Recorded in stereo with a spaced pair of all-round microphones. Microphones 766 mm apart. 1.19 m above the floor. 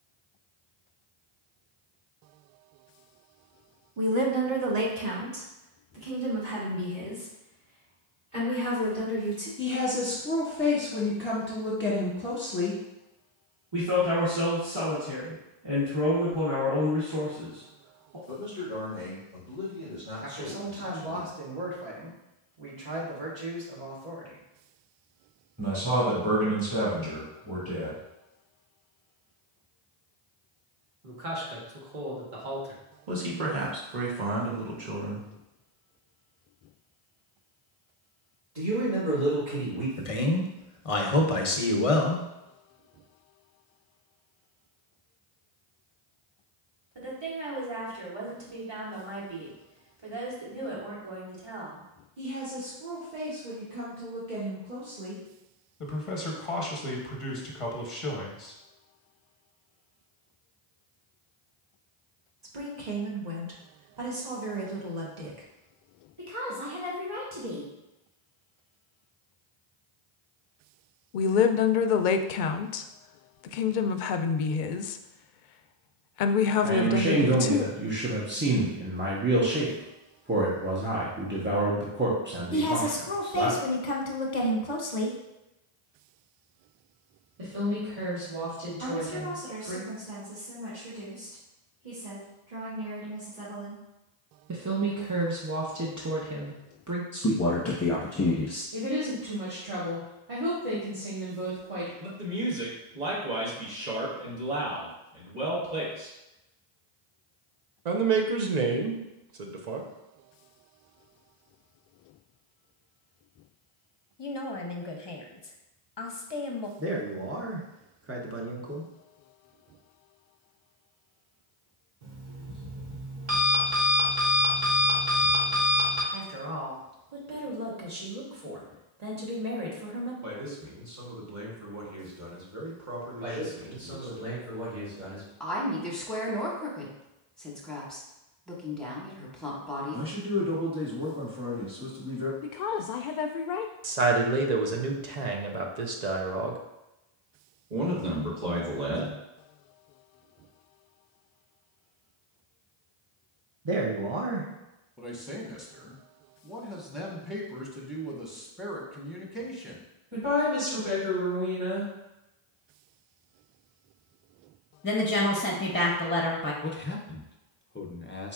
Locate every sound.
4.0 s a woman speaking: 35° right (ahead or behind), 0.8 m; by 9.5 s 85° right, 3.5 m
9.6 s a woman speaking: 15° left (ahead or behind), 1.0 m
13.7 s a man speaking: 35° right (ahead or behind), 1.1 m
18.3 s a man speaking: 85° right, 2.0 m
20.2 s a man speaking: 65° right (ahead or behind), 1.5 m
25.6 s a man speaking: 15° right (ahead or behind), 1.9 m
31.0 s a man speaking: 80° right, 1.4 m
33.1 s a man speaking: 75° right (ahead or behind), 1.2 m
38.5 s a man speaking: 70° right (ahead or behind), 2 m
40.0 s a man speaking: 50° left (ahead or behind), 0.7 m
47.0 s a woman speaking: 35° right (ahead or behind), 1.3 m
52.2 s a woman speaking: 70° right (ahead or behind), 1.1 m
55.8 s a man speaking: 45° left (ahead or behind), 1.0 m
62.4 s a woman speaking: 60° right (ahead or behind), 1.2 m
66.2 s a woman speaking: 40° right (ahead or behind), 0.9 m
71.1 s a woman speaking: 85° left, 0.6 m
76.6 s a man speaking: 15° right (ahead or behind), 0.7 m
82.5 s a woman speaking: 60° left (ahead or behind), 1.0 m
87.4 s a woman speaking: 50° right (ahead or behind), 1.5 m
88.8 s a woman speaking: 80° right, 1.4 m
94.5 s a woman speaking: 25° right (ahead or behind), 0.5 m
97.1 s a man speaking: 20° left (ahead or behind), 0.9 m
98.7 s a woman speaking: 45° right (ahead or behind), 1.3 m
102.0 s a man speaking: 60° right (ahead or behind), 1.4 m
107.8 s a man speaking: 60° right (ahead or behind), 0.8 m
114.2 s a woman speaking: 35° left (ahead or behind), 0.6 m
116.8 s a man speaking: 20° right (ahead or behind), 0.7 m
122.0 s an alarm clock: 70° right (ahead or behind), 1.2 m
126.1 s a woman speaking: 55° right (ahead or behind), 1.3 m
130.2 s a man speaking: 20° right (ahead or behind), 1.1 m
133.2 s a man speaking: 70° right (ahead or behind), 2 m
135.4 s a woman speaking: centre (ahead or behind), 1.1 m
139.9 s a man speaking: 5° right (ahead or behind), 1.4 m
142.4 s a woman speaking: 75° left (ahead or behind), 0.5 m
143.8 s a man speaking: 60° right (ahead or behind), 0.8 m
147.7 s a man speaking: 65° right (ahead or behind), 1.4 m
153.7 s a man speaking: 40° right (ahead or behind), 0.6 m
155.0 s a man speaking: centre (ahead or behind), 0.9 m
160.1 s a woman speaking: 35° right (ahead or behind), 1.7 m
164.8 s a woman speaking: 15° left (ahead or behind), 0.6 m
166.6 s a man speaking: 15° left (ahead or behind), 0.5 m